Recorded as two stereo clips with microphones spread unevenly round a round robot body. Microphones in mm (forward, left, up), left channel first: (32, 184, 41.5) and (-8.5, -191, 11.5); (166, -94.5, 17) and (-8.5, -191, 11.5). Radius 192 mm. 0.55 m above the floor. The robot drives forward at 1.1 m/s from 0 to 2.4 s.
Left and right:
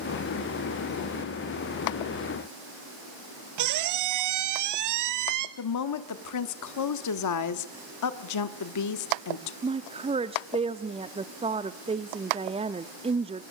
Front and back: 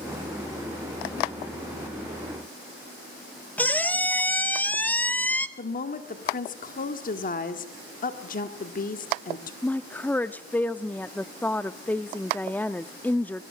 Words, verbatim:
The moment the prince closed his eyes, up jumped the beast and... My courage fails me at the thought of facing Diana's injured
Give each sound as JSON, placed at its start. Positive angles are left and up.
{"t": 3.6, "sound": "a squeak", "azimuth_deg": -55, "distance_m": 1.2}
{"t": 5.6, "sound": "a woman speaking", "azimuth_deg": 60, "distance_m": 1.2}
{"t": 9.6, "sound": "a woman speaking", "azimuth_deg": -50, "distance_m": 0.6}